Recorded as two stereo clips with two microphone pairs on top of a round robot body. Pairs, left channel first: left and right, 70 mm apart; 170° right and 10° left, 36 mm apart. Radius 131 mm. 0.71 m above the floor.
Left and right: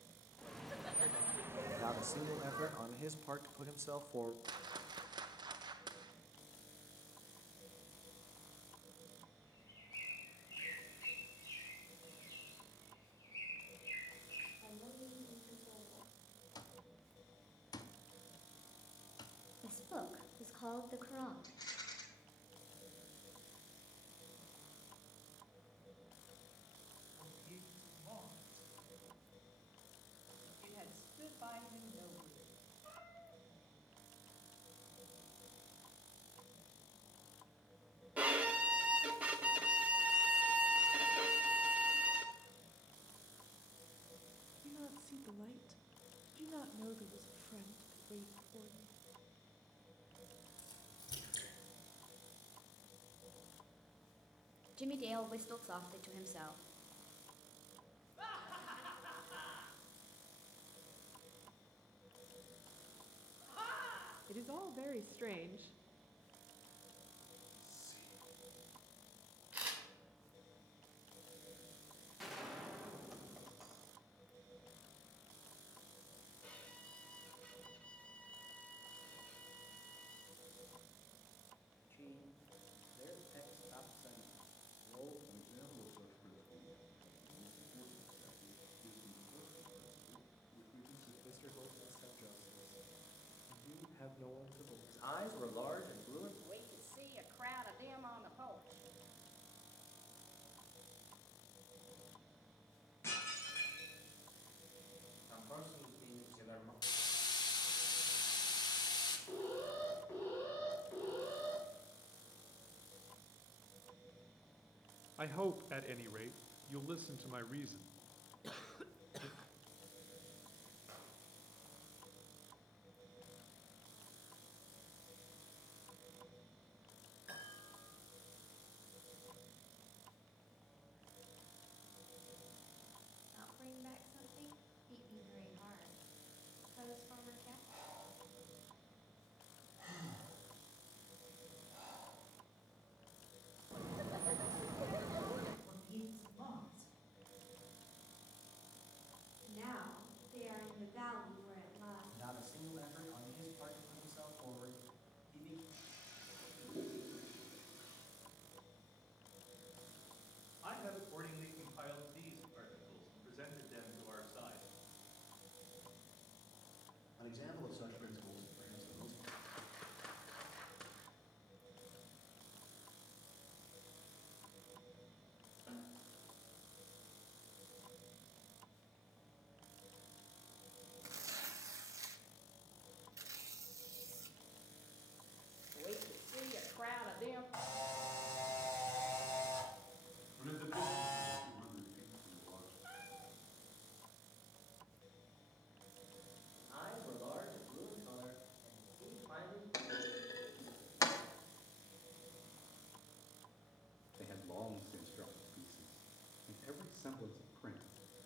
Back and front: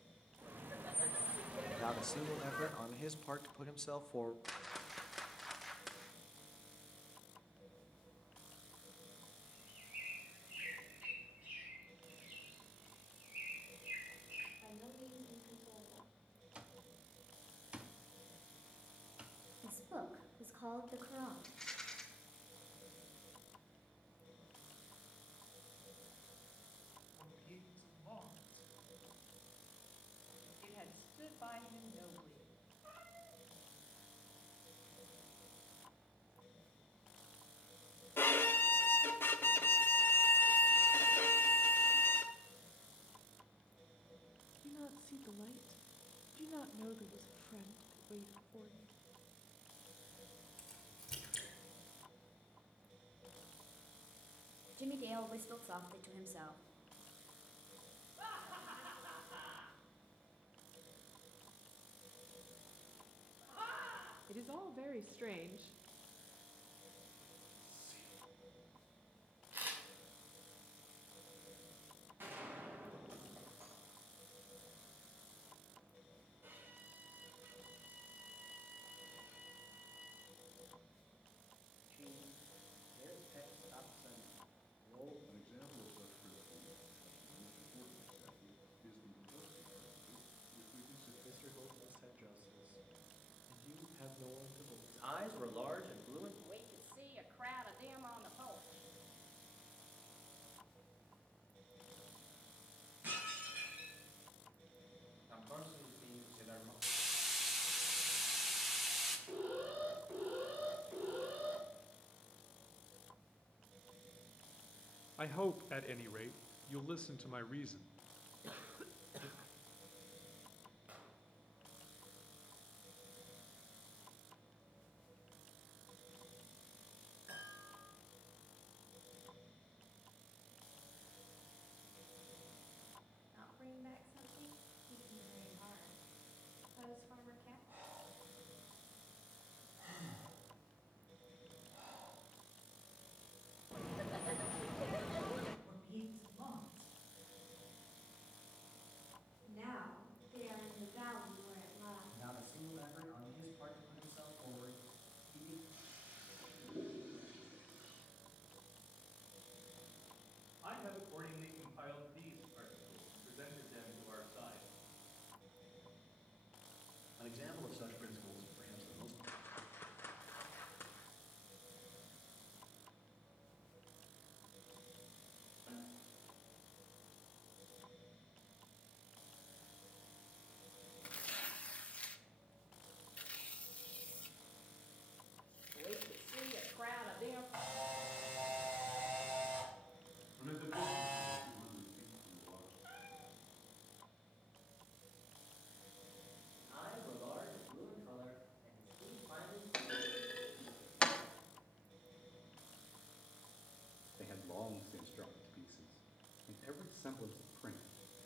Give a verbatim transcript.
Not a single effort on his part to put himself forward. This book is called the Quran. If you want, it had stood by him nobly. Do you not see the light? Do you not know there was a friend that waited for you? Jimmie Dale whistled softly to himself. It is all very strange. Have no one to look. His eyes were large and blue and we could see a crowd of them on the porch. Some persons being considered more. I hope, at any rate, you'll listen to my reason. Bring back something? He can be very hard. So is Farmer Cat. Now they are in the valley where it lies. Not a single effort on his part to put himself forward. He I have accordingly compiled these articles and presented them to our side. An example of such principles is perhaps the most. We could see a crowd of them. Eyes were large and blue in color, and he finally. They had long, thin, sharp pieces, and every semblance of print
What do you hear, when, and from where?
0.4 s laughter: 10° left, 1.3 m; by 2.7 s 90° right, 1.4 m
1.7 s a man speaking: 120° right, 0.6 m
4.4 s a whoosh: 85° right, 0.6 m
9.4 s a bird: 45° left, 3.5 m
14.6 s a woman speaking: 115° left, 2.5 m
16.6 s an alarm clock: 65° left, 0.6 m
19.6 s a woman speaking: 15° left, 1.6 m
21.4 s a rattle: 110° left, 3.5 m
27.2 s a man speaking: 150° right, 2 m
30.6 s a woman speaking: 140° right, 1.7 m
32.8 s a cat meowing: 15° left, 5 m
38.2 s a violin: 160° right, 0.5 m
44.6 s a woman speaking: 160° right, 0.7 m
50.6 s a crack: 100° left, 3.5 m
54.8 s a woman speaking: 15° right, 1.1 m
58.2 s laughter: 5° left, 3.5 m
64.3 s a woman speaking: 40° right, 0.6 m
67.6 s whispering: 50° left, 4 m
69.5 s a camera shutter: 20° right, 3.5 m
72.2 s a gunshot: straight ahead, 2 m
76.4 s a violin: 20° left, 1.3 m
81.9 s a man speaking: 40° left, 1.9 m
85.3 s a man speaking: 135° left, 1.4 m
91.2 s a man speaking: 45° left, 1.7 m
94.9 s a man speaking: 60° left, 1.6 m
96.4 s a woman speaking: 40° right, 1.5 m
103.0 s dishes clattering: 40° left, 3.5 m
105.3 s a man speaking: 35° left, 3.5 m
106.8 s frying: 85° left, 1.3 m
109.3 s an alarm: 30° left, 4.5 m
115.2 s a man speaking: 145° right, 0.6 m
118.4 s a cough: 5° left, 0.8 m
120.9 s an explosion: 40° right, 2 m
127.3 s a chime: 20° right, 5.5 m
133.3 s a woman speaking: 10° right, 2.5 m
137.7 s breathing: 20° right, 4 m
143.7 s laughter: 105° right, 0.6 m
145.7 s a man speaking: 30° left, 4 m
149.4 s a woman speaking: 5° left, 3 m
152.1 s a man speaking: 10° right, 5.5 m
155.7 s a toilet flushing: 25° left, 4 m
160.6 s a man speaking: 10° left, 3 m
167.2 s a man speaking: 80° left, 3 m
169.2 s a whoosh: 170° left, 0.7 m
175.7 s a snare drum: 25° right, 3 m
181.0 s tearing paper: 130° right, 0.8 m
185.8 s a woman speaking: 20° left, 1.6 m
187.5 s a camera shutter: 35° left, 2.5 m
190.4 s a man speaking: 10° left, 6 m
192.8 s a cat meowing: 10° right, 3 m
196.6 s a man speaking: 5° right, 3 m
199.7 s a clunk: 125° left, 1.0 m
204.2 s a man speaking: 150° left, 1.1 m